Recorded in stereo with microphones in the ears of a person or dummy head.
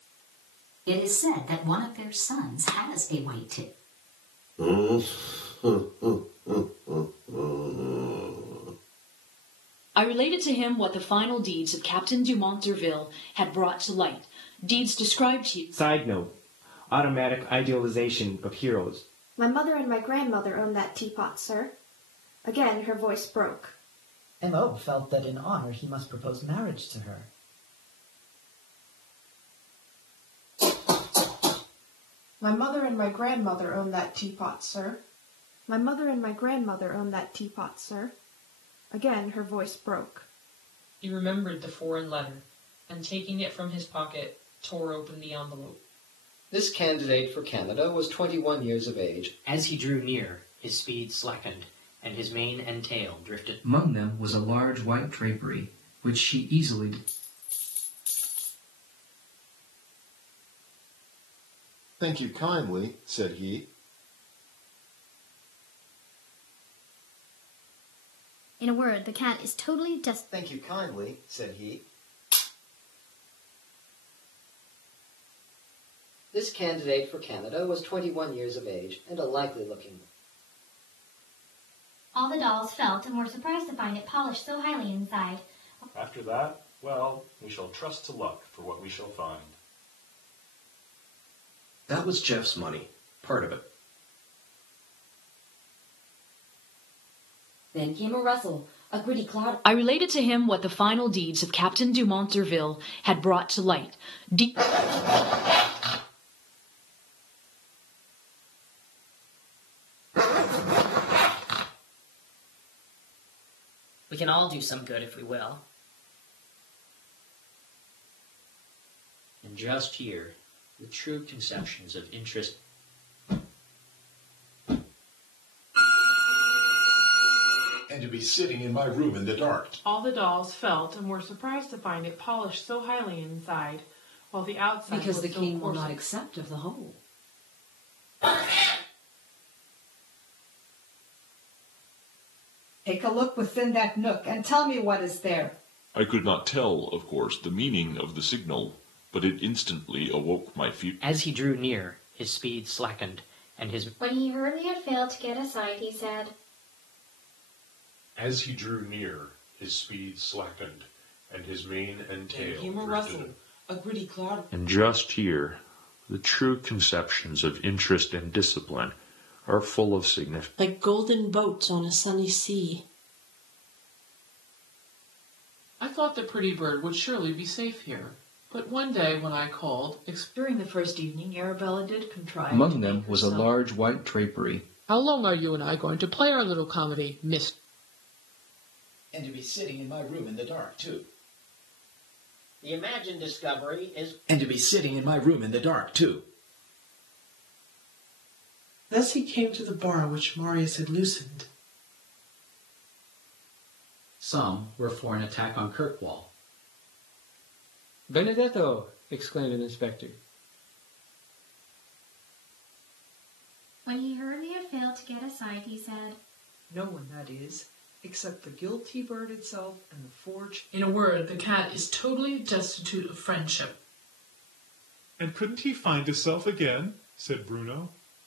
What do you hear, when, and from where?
0.9 s a woman speaking: 75° right (ahead or behind), 2 m
2.7 s chopping: 15° right (ahead or behind), 0.7 m
4.6 s laughter: 5° right (ahead or behind), 3 m
10.0 s a woman speaking: 40° left (ahead or behind), 1.3 m
15.7 s a man speaking: 5° right (ahead or behind), 0.6 m
19.4 s a woman speaking: 55° left (ahead or behind), 1.1 m
24.4 s a man speaking: 35° right (ahead or behind), 1.3 m
30.6 s running footsteps: 15° right (ahead or behind), 2.5 m
32.4 s a woman speaking: 25° left (ahead or behind), 3 m
35.7 s a woman speaking: 80° left, 0.6 m
41.0 s a woman speaking: centre (ahead or behind), 4 m
46.5 s a man speaking: 45° left (ahead or behind), 1.6 m
49.5 s a man speaking: 20° left (ahead or behind), 2 m
53.6 s a man speaking: 55° right (ahead or behind), 1.7 m
57.1 s a dropped coin: 25° left (ahead or behind), 1.4 m
62.0 s a man speaking: 25° right (ahead or behind), 0.8 m
68.6 s a woman speaking: 65° left (ahead or behind), 0.6 m
70.3 s a man speaking: 25° left (ahead or behind), 2.5 m
72.3 s a camera shutter: 20° left (ahead or behind), 0.9 m
76.3 s a man speaking: 10° left (ahead or behind), 3.5 m
82.2 s a woman speaking: 5° right (ahead or behind), 4.5 m
85.9 s a man speaking: 15° left (ahead or behind), 3.5 m
91.9 s a man speaking: 5° right (ahead or behind), 2.5 m
97.7 s a woman speaking: 15° left (ahead or behind), 2.5 m
99.7 s a woman speaking: 5° left (ahead or behind), 0.7 m
104.6 s a zipper: 5° left (ahead or behind), 3 m
110.2 s a zipper: 60° right (ahead or behind), 0.5 m
114.1 s a man speaking: 60° left (ahead or behind), 1.3 m
119.4 s a man speaking: 40° right (ahead or behind), 1.9 m
121.5 s a whoosh: 15° right (ahead or behind), 3.5 m
125.8 s a violin: 50° right (ahead or behind), 1.1 m
127.9 s a man speaking: 20° left (ahead or behind), 4 m
129.8 s a woman speaking: 10° left (ahead or behind), 2.5 m
134.9 s a woman speaking: centre (ahead or behind), 1.2 m
138.2 s a cat meowing: 30° left (ahead or behind), 1.4 m
142.9 s a woman speaking: 10° left (ahead or behind), 2 m
146.0 s a man speaking: 30° left (ahead or behind), 0.8 m
151.0 s a man speaking: 10° right (ahead or behind), 0.7 m
154.0 s a woman speaking: 10° right (ahead or behind), 4 m
158.2 s a man speaking: 15° right (ahead or behind), 3.5 m
162.3 s a woman speaking: centre (ahead or behind), 3.5 m
164.5 s a man speaking: 15° left (ahead or behind), 0.7 m
170.6 s a woman speaking: 35° right (ahead or behind), 0.9 m
175.8 s a woman speaking: 25° right (ahead or behind), 2 m
180.4 s a woman speaking: centre (ahead or behind), 3 m
182.5 s a man speaking: 35° left (ahead or behind), 0.8 m
184.9 s a woman speaking: 20° right (ahead or behind), 0.5 m
189.1 s a man speaking: 35° left (ahead or behind), 2 m
192.6 s a man speaking: 5° left (ahead or behind), 3 m
194.3 s a man speaking: 65° right (ahead or behind), 0.7 m
198.9 s a woman speaking: 50° right (ahead or behind), 2.5 m
204.2 s a man speaking: 60° right (ahead or behind), 1.0 m
208.1 s a man speaking: 35° left (ahead or behind), 0.9 m
213.9 s a woman speaking: 70° right (ahead or behind), 2.0 m
216.7 s a woman speaking: 5° right (ahead or behind), 2.5 m
220.7 s a woman speaking: 70° right (ahead or behind), 2 m
225.2 s a man speaking: 45° right (ahead or behind), 0.7 m